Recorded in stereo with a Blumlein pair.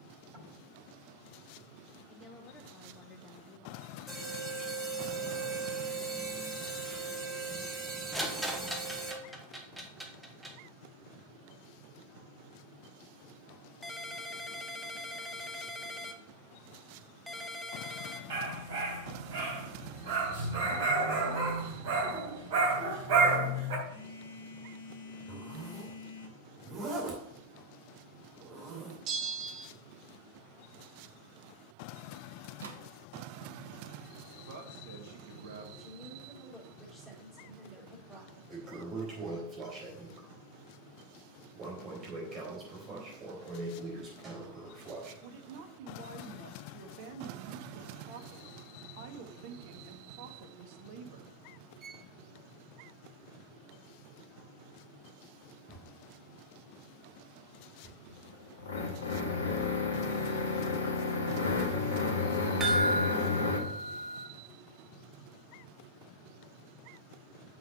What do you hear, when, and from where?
0.3 s knocking: 30° right, 6 m
2.1 s a woman speaking: 30° left, 1.5 m
4.1 s an alarm: 15° left, 5.5 m
8.1 s a rattle: straight ahead, 1.3 m
13.8 s a ringtone: 5° left, 0.9 m
18.3 s a dog barking: 55° right, 3 m
23.9 s a phone buzzing: 65° left, 1.3 m
25.3 s a zipper: 30° right, 2.5 m
29.1 s a bell: 35° right, 1.1 m
32.4 s a microwave: 65° right, 1.2 m
34.5 s a man speaking: 55° right, 2.5 m
35.8 s a woman speaking: 10° left, 5 m
38.5 s a toilet flushing: 25° right, 4 m
45.2 s a woman speaking: 50° right, 1.4 m
51.8 s a violin: 25° right, 0.9 m
55.7 s a thud: 15° right, 2.5 m
58.1 s a drill: 65° left, 1.2 m
62.6 s a chime: 15° right, 1.7 m